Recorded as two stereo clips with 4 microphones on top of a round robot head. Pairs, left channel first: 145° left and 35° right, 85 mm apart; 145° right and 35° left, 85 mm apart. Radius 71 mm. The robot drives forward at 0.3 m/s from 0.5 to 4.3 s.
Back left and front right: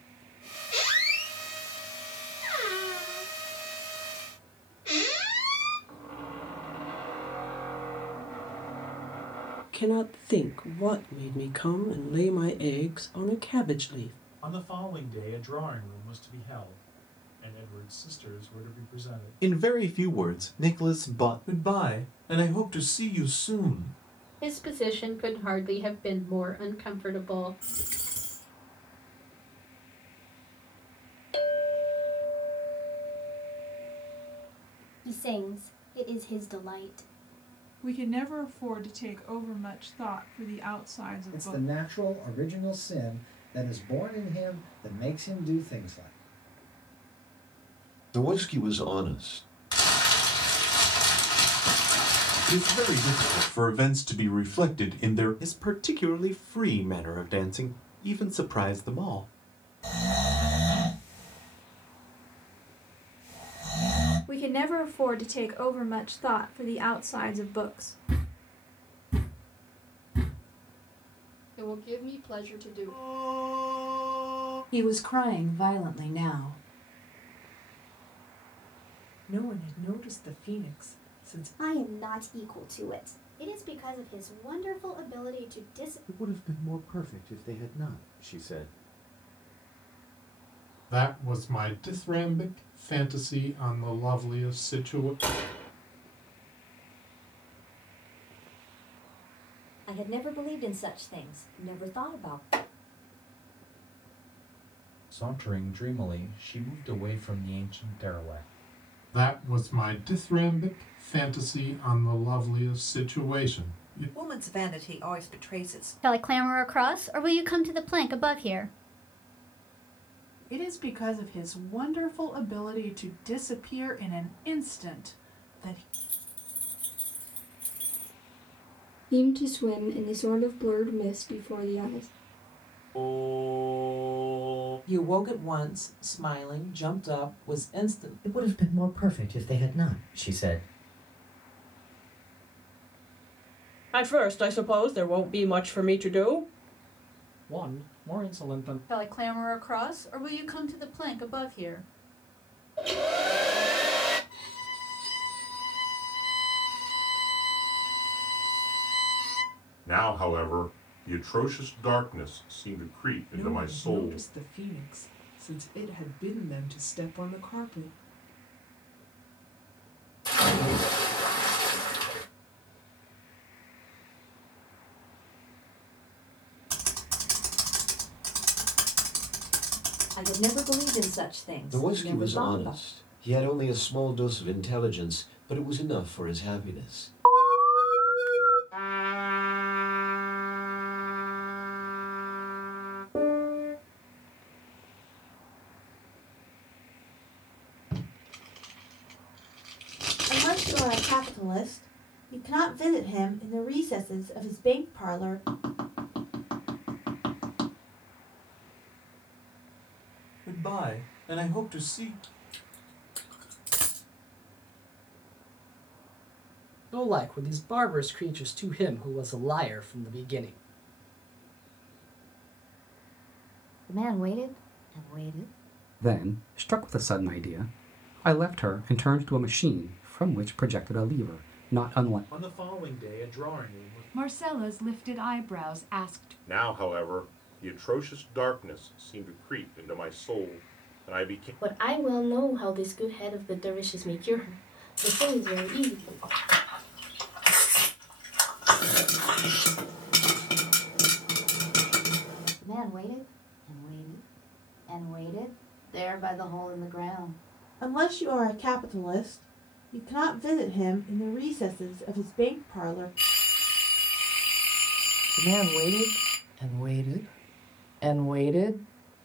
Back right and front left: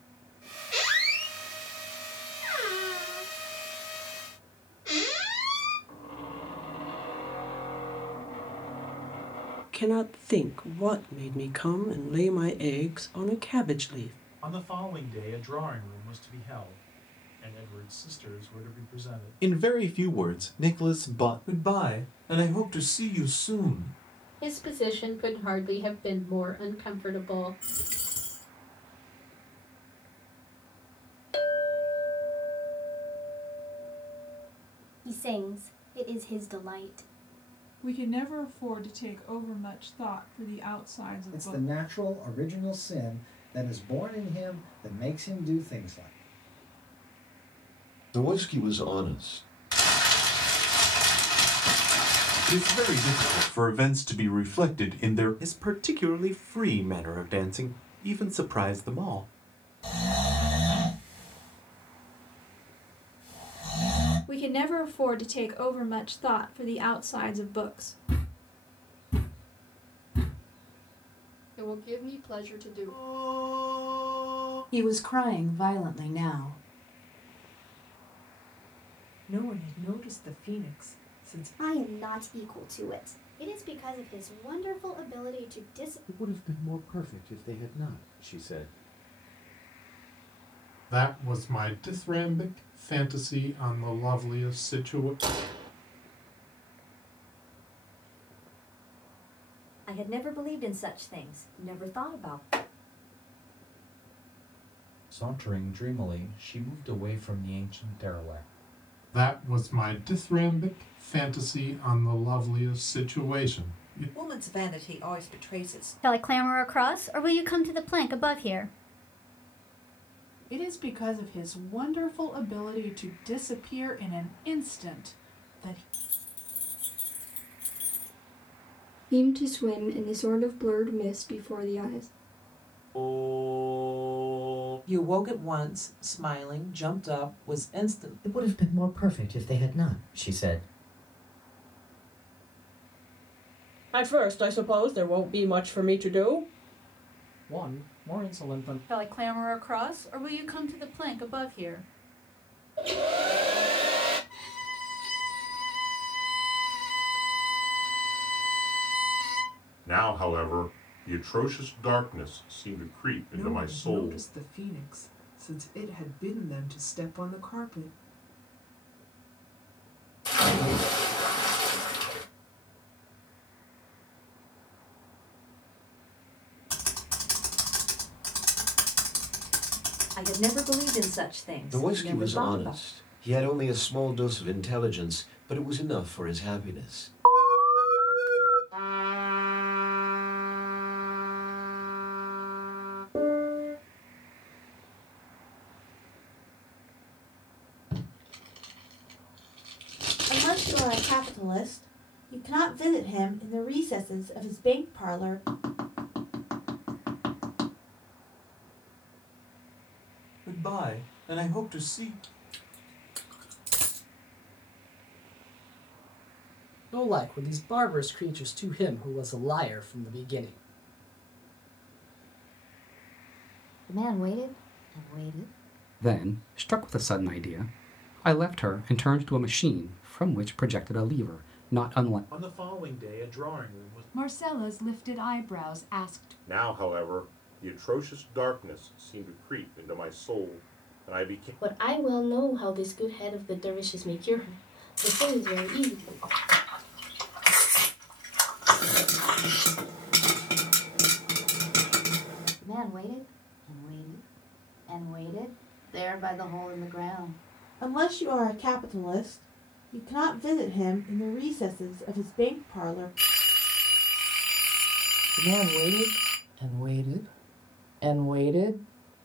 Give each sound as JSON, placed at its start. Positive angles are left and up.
{"t": 0.7, "sound": "a squeak", "azimuth_deg": 125, "distance_m": 0.6}
{"t": 5.9, "sound": "a squeak", "azimuth_deg": -140, "distance_m": 1.2}
{"t": 9.7, "sound": "a woman speaking", "azimuth_deg": 130, "distance_m": 0.6}
{"t": 14.4, "sound": "a man speaking", "azimuth_deg": 130, "distance_m": 1.8}
{"t": 19.4, "sound": "a man speaking", "azimuth_deg": -170, "distance_m": 0.7}
{"t": 21.5, "sound": "a man speaking", "azimuth_deg": 175, "distance_m": 1.3}
{"t": 24.4, "sound": "a woman speaking", "azimuth_deg": -150, "distance_m": 1.2}
{"t": 27.6, "sound": "a dropped coin", "azimuth_deg": -160, "distance_m": 1.1}
{"t": 31.3, "sound": "a clink", "azimuth_deg": 160, "distance_m": 0.7}
{"t": 35.0, "sound": "a woman speaking", "azimuth_deg": 95, "distance_m": 0.9}
{"t": 37.8, "sound": "a woman speaking", "azimuth_deg": -125, "distance_m": 1.2}
{"t": 41.3, "sound": "a man speaking", "azimuth_deg": 165, "distance_m": 1.3}
{"t": 48.1, "sound": "a man speaking", "azimuth_deg": -135, "distance_m": 1.1}
{"t": 49.7, "sound": "crumpling", "azimuth_deg": 180, "distance_m": 2.0}
{"t": 52.5, "sound": "a man speaking", "azimuth_deg": 150, "distance_m": 1.6}
{"t": 55.4, "sound": "a man speaking", "azimuth_deg": 95, "distance_m": 0.7}
{"t": 59.8, "sound": "snoring", "azimuth_deg": -160, "distance_m": 1.3}
{"t": 64.3, "sound": "a woman speaking", "azimuth_deg": -150, "distance_m": 0.7}
{"t": 68.1, "sound": "a thud", "azimuth_deg": -115, "distance_m": 1.0}
{"t": 71.6, "sound": "a woman speaking", "azimuth_deg": 180, "distance_m": 1.3}
{"t": 72.9, "sound": "singing", "azimuth_deg": -125, "distance_m": 1.3}
{"t": 74.7, "sound": "a woman speaking", "azimuth_deg": 175, "distance_m": 1.1}
{"t": 79.3, "sound": "a woman speaking", "azimuth_deg": 155, "distance_m": 1.3}
{"t": 81.6, "sound": "a woman speaking", "azimuth_deg": 170, "distance_m": 1.6}
{"t": 83.4, "sound": "a woman speaking", "azimuth_deg": 180, "distance_m": 2.0}
{"t": 86.1, "sound": "a man speaking", "azimuth_deg": -160, "distance_m": 0.7}
{"t": 90.9, "sound": "a man speaking", "azimuth_deg": -175, "distance_m": 1.8}
{"t": 95.2, "sound": "a gunshot", "azimuth_deg": 75, "distance_m": 0.6}
{"t": 99.9, "sound": "a woman speaking", "azimuth_deg": 145, "distance_m": 1.5}
{"t": 102.5, "sound": "chopping", "azimuth_deg": 135, "distance_m": 1.7}
{"t": 105.1, "sound": "a man speaking", "azimuth_deg": 175, "distance_m": 1.8}
{"t": 109.1, "sound": "a man speaking", "azimuth_deg": 175, "distance_m": 2.0}
{"t": 114.2, "sound": "a woman speaking", "azimuth_deg": -150, "distance_m": 1.3}
{"t": 116.0, "sound": "a woman speaking", "azimuth_deg": -95, "distance_m": 0.5}
{"t": 120.5, "sound": "a woman speaking", "azimuth_deg": -160, "distance_m": 1.5}
{"t": 125.9, "sound": "keys jangling", "azimuth_deg": -145, "distance_m": 1.2}
{"t": 129.1, "sound": "a woman speaking", "azimuth_deg": 120, "distance_m": 1.6}
{"t": 132.9, "sound": "singing", "azimuth_deg": 170, "distance_m": 1.2}
{"t": 134.9, "sound": "a woman speaking", "azimuth_deg": 120, "distance_m": 1.2}
{"t": 138.2, "sound": "a man speaking", "azimuth_deg": 175, "distance_m": 2.0}
{"t": 143.9, "sound": "a woman speaking", "azimuth_deg": 45, "distance_m": 0.6}
{"t": 147.5, "sound": "a man speaking", "azimuth_deg": -105, "distance_m": 0.8}
{"t": 148.9, "sound": "a woman speaking", "azimuth_deg": 95, "distance_m": 0.9}
{"t": 152.8, "sound": "a hair dryer", "azimuth_deg": 55, "distance_m": 0.6}
{"t": 154.3, "sound": "a violin", "azimuth_deg": 130, "distance_m": 1.7}
{"t": 159.9, "sound": "a man speaking", "azimuth_deg": -175, "distance_m": 1.8}
{"t": 163.3, "sound": "a woman speaking", "azimuth_deg": 170, "distance_m": 1.4}
{"t": 170.2, "sound": "a splash", "azimuth_deg": 180, "distance_m": 1.6}
{"t": 176.7, "sound": "typing on a keyboard", "azimuth_deg": -85, "distance_m": 0.6}
{"t": 180.2, "sound": "a woman speaking", "azimuth_deg": 135, "distance_m": 1.5}
{"t": 181.7, "sound": "a man speaking", "azimuth_deg": 125, "distance_m": 1.2}
{"t": 187.2, "sound": "an alarm", "azimuth_deg": 25, "distance_m": 0.8}
{"t": 188.7, "sound": "a trumpet", "azimuth_deg": 75, "distance_m": 0.7}
{"t": 193.2, "sound": "a piano", "azimuth_deg": 75, "distance_m": 0.6}
{"t": 197.9, "sound": "tape being pulled", "azimuth_deg": 50, "distance_m": 0.7}
{"t": 200.3, "sound": "a woman speaking", "azimuth_deg": -170, "distance_m": 1.4}
{"t": 205.5, "sound": "tapping", "azimuth_deg": 165, "distance_m": 1.2}
{"t": 210.5, "sound": "a man speaking", "azimuth_deg": 175, "distance_m": 1.5}
{"t": 212.2, "sound": "chewing", "azimuth_deg": 120, "distance_m": 1.1}
{"t": 213.7, "sound": "a dropped coin", "azimuth_deg": 35, "distance_m": 0.7}
{"t": 216.9, "sound": "a man speaking", "azimuth_deg": -110, "distance_m": 1.1}
{"t": 223.9, "sound": "a woman speaking", "azimuth_deg": -145, "distance_m": 0.7}
{"t": 226.0, "sound": "a man speaking", "azimuth_deg": -60, "distance_m": 0.6}
{"t": 232.3, "sound": "a man speaking", "azimuth_deg": 115, "distance_m": 0.8}
{"t": 234.1, "sound": "a woman speaking", "azimuth_deg": -110, "distance_m": 0.8}
{"t": 236.5, "sound": "a man speaking", "azimuth_deg": 80, "distance_m": 0.6}
{"t": 241.6, "sound": "a woman speaking", "azimuth_deg": -150, "distance_m": 1.2}
{"t": 245.0, "sound": "chewing", "azimuth_deg": 175, "distance_m": 2.0}
{"t": 248.8, "sound": "a pop", "azimuth_deg": 100, "distance_m": 0.8}
{"t": 252.6, "sound": "a woman speaking", "azimuth_deg": -175, "distance_m": 1.7}
{"t": 257.8, "sound": "a woman speaking", "azimuth_deg": -175, "distance_m": 0.8}
{"t": 263.2, "sound": "a phone ringing", "azimuth_deg": 125, "distance_m": 0.6}
{"t": 265.4, "sound": "a woman speaking", "azimuth_deg": 55, "distance_m": 0.5}